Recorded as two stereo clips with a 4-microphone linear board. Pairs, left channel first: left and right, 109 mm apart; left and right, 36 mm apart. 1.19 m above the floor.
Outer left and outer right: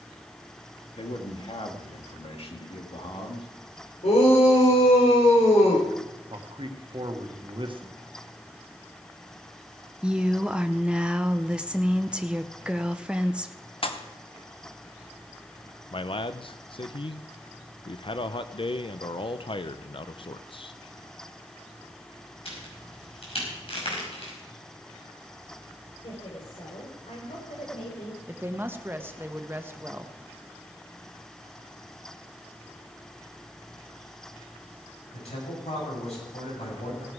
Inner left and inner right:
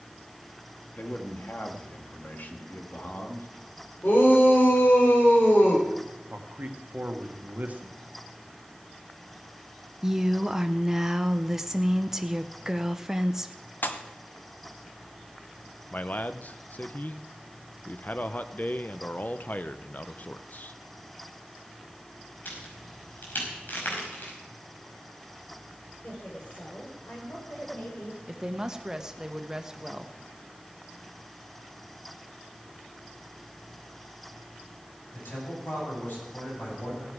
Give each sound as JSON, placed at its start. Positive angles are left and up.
{"t": 1.0, "sound": "a man speaking", "side_deg": 60, "distance_m": 1.8}
{"t": 4.0, "sound": "a shout", "side_deg": 85, "distance_m": 4.0}
{"t": 6.3, "sound": "a man speaking", "side_deg": -50, "distance_m": 1.3}
{"t": 10.0, "sound": "a woman speaking", "side_deg": -10, "distance_m": 0.6}
{"t": 13.8, "sound": "a pop", "side_deg": 55, "distance_m": 0.9}
{"t": 15.9, "sound": "a man speaking", "side_deg": 50, "distance_m": 0.5}
{"t": 22.4, "sound": "a crack", "side_deg": 60, "distance_m": 5.0}
{"t": 26.0, "sound": "a woman speaking", "side_deg": 65, "distance_m": 5.0}
{"t": 28.3, "sound": "a woman speaking", "side_deg": -20, "distance_m": 1.0}
{"t": 35.1, "sound": "a man speaking", "side_deg": 75, "distance_m": 7.5}